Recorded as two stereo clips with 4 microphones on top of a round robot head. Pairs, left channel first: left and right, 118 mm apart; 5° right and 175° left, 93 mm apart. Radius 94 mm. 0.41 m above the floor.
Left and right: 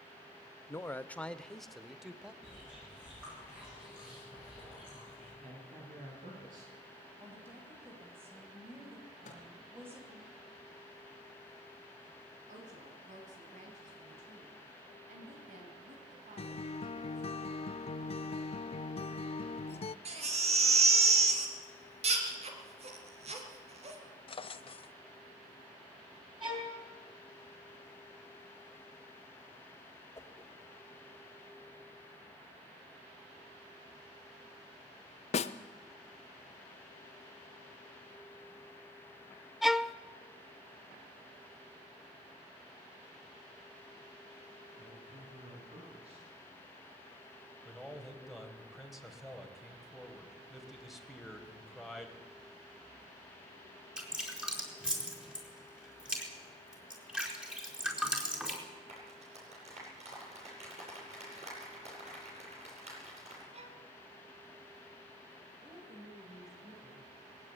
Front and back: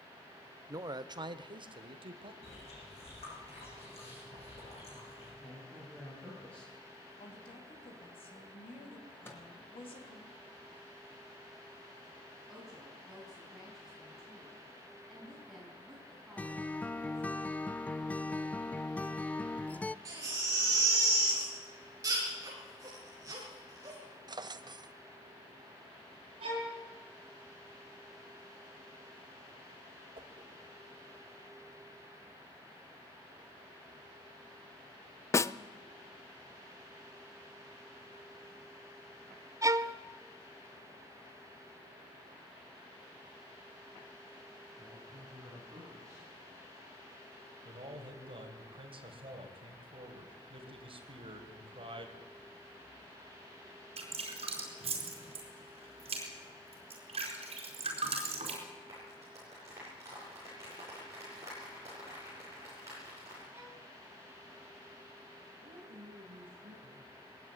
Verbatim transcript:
Nora tried hastily to pop me. I had her on purpose. Well, don't think of it so nearly. Was it? Okay, there's the branches from the tree. And then look When all had done, Prince Hafela came forward, lifted his spear, and cried,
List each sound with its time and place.
0.7 s a man speaking: 150° left, 1.0 m; by 2.3 s 170° right, 1.7 m
2.4 s chewing: 5° right, 9.5 m
5.4 s a man speaking: 85° right, 9.5 m
7.2 s a woman speaking: 20° right, 3.5 m
9.2 s a microwave: 60° left, 4 m
12.5 s a woman speaking: 95° right, 4 m
16.4 s a guitar: 70° left, 0.6 m
20.1 s a baby crying: 120° right, 3 m
24.3 s a drawer: 135° left, 0.7 m
26.4 s a violin: 140° right, 8.5 m
30.1 s a whoosh: 155° left, 2.5 m
35.3 s a snare drum: 55° left, 0.7 m
39.6 s a violin: 175° right, 0.8 m
44.8 s a man speaking: 120° right, 6.5 m
47.6 s a man speaking: straight behind, 3 m
54.0 s dripping: 170° right, 4.5 m
58.9 s a clap: 115° right, 9.5 m
63.5 s a violin: 115° right, 3 m
65.6 s a man speaking: 145° right, 3 m